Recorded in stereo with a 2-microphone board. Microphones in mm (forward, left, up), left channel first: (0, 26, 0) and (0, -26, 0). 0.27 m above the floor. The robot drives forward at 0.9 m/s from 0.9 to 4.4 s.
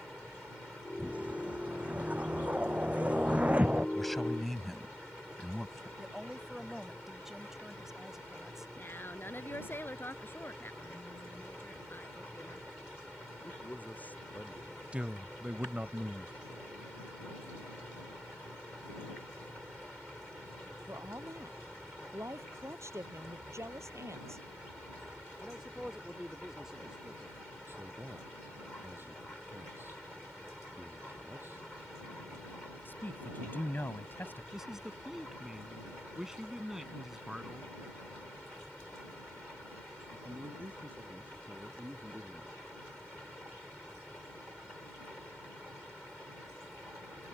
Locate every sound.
1.0 s a whoosh: 30° right (ahead or behind); by 3.9 s 25° right (ahead or behind)
4.0 s a man speaking: 5° left (ahead or behind)
6.0 s a woman speaking: 10° right (ahead or behind)
8.8 s a woman speaking: 45° left (ahead or behind)
13.4 s a man speaking: 35° left (ahead or behind)
14.9 s a man speaking: 25° right (ahead or behind)
20.9 s a woman speaking: 70° right (ahead or behind)
25.4 s a man speaking: 10° right (ahead or behind)
27.7 s a man speaking: 45° right (ahead or behind)
32.9 s a man speaking: 45° left (ahead or behind)
34.5 s a man speaking: 10° right (ahead or behind)
40.1 s a man speaking: 40° right (ahead or behind)